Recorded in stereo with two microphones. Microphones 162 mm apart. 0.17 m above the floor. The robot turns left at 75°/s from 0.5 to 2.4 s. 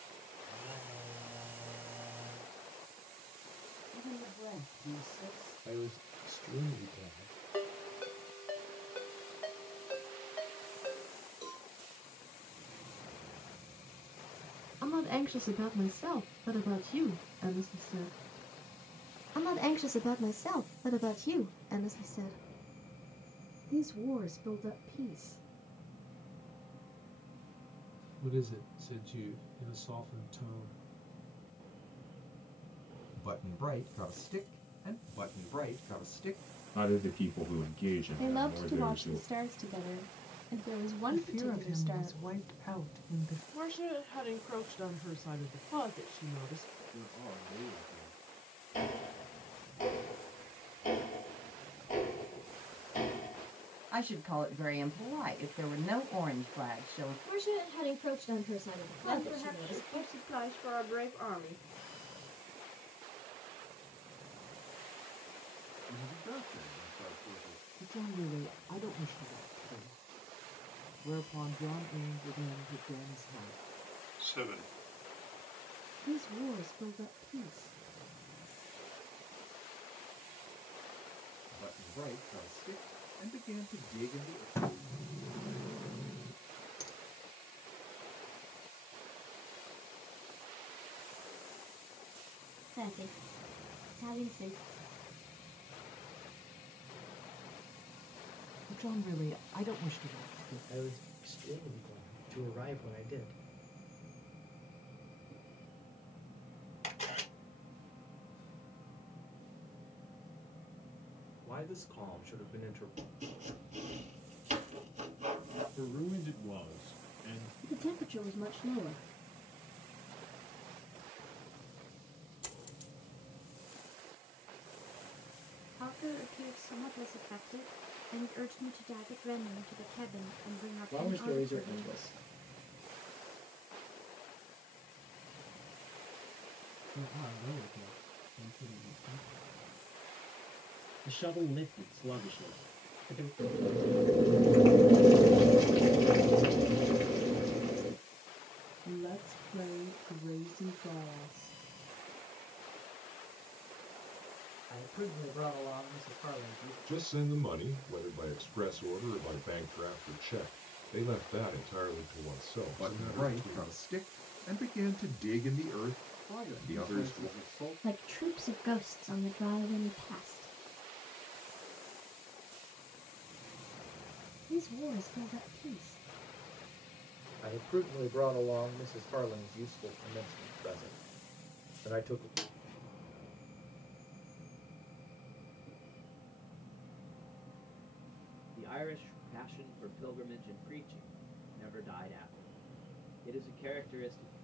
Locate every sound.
3.9 s a woman speaking: 30° left (ahead or behind), 1.7 m
5.7 s a man speaking: 20° right (ahead or behind), 1.1 m
7.5 s a ringtone: 10° left (ahead or behind), 1.1 m
11.4 s a cowbell: 25° right (ahead or behind), 1.4 m
14.8 s a woman speaking: 10° right (ahead or behind), 1.2 m
19.4 s a woman speaking: 20° left (ahead or behind), 1.2 m
23.7 s a woman speaking: 20° right (ahead or behind), 1.2 m
28.2 s a man speaking: 35° right (ahead or behind), 1.9 m
33.2 s a man speaking: 25° left (ahead or behind), 1.7 m
35.1 s a man speaking: 35° left (ahead or behind), 1.5 m
36.8 s a man speaking: 30° left (ahead or behind), 2.5 m
38.2 s a woman speaking: 25° right (ahead or behind), 1.0 m
41.1 s a woman speaking: 20° left (ahead or behind), 1.0 m
43.5 s a woman speaking: 5° left (ahead or behind), 1.0 m
46.9 s a man speaking: 25° left (ahead or behind), 2.5 m
48.7 s ticking: 55° left (ahead or behind), 1.2 m
53.9 s a woman speaking: 10° right (ahead or behind), 1.2 m
57.2 s a woman speaking: 40° left (ahead or behind), 1.7 m
59.0 s a woman speaking: 10° left (ahead or behind), 2.5 m
65.9 s a man speaking: 5° left (ahead or behind), 2.5 m
67.8 s a woman speaking: 20° left (ahead or behind), 1.2 m
74.2 s a man speaking: 5° right (ahead or behind), 1.8 m
76.0 s a woman speaking: 25° right (ahead or behind), 1.1 m
81.5 s a man speaking: 30° left (ahead or behind), 2.5 m
84.5 s a sliding door: 15° left (ahead or behind), 0.7 m
86.8 s a finger snap: 25° left (ahead or behind), 1.7 m
92.8 s a woman speaking: 10° right (ahead or behind), 1.4 m
98.7 s a woman speaking: 15° left (ahead or behind), 1.0 m
100.7 s a man speaking: 5° right (ahead or behind), 3 m
106.8 s a camera shutter: 45° left (ahead or behind), 1.4 m
111.5 s a man speaking: 15° left (ahead or behind), 2.5 m
113.0 s chopping: 45° right (ahead or behind), 1.5 m
115.8 s a man speaking: 10° right (ahead or behind), 2.5 m
117.6 s a woman speaking: 5° left (ahead or behind), 2.5 m
122.4 s a dropped coin: 30° left (ahead or behind), 2.5 m
125.8 s a woman speaking: 10° right (ahead or behind), 2 m
130.9 s a man speaking: 30° left (ahead or behind), 2.5 m
136.9 s a man speaking: 40° right (ahead or behind), 2 m
141.1 s a man speaking: 10° left (ahead or behind), 1.8 m
143.4 s boiling: 25° right (ahead or behind), 2 m
148.8 s a woman speaking: 30° left (ahead or behind), 2 m
154.7 s a man speaking: 30° left (ahead or behind), 2 m
156.9 s a man speaking: 30° right (ahead or behind), 1.9 m
162.7 s a man speaking: centre (ahead or behind), 2.5 m
166.3 s a man speaking: 5° left (ahead or behind), 1.8 m
167.8 s a woman speaking: 5° right (ahead or behind), 1.9 m
174.5 s a woman speaking: 25° left (ahead or behind), 3 m
177.4 s a man speaking: 20° left (ahead or behind), 2.5 m
182.4 s a snare drum: 5° right (ahead or behind), 0.5 m
188.6 s a man speaking: 15° right (ahead or behind), 2.5 m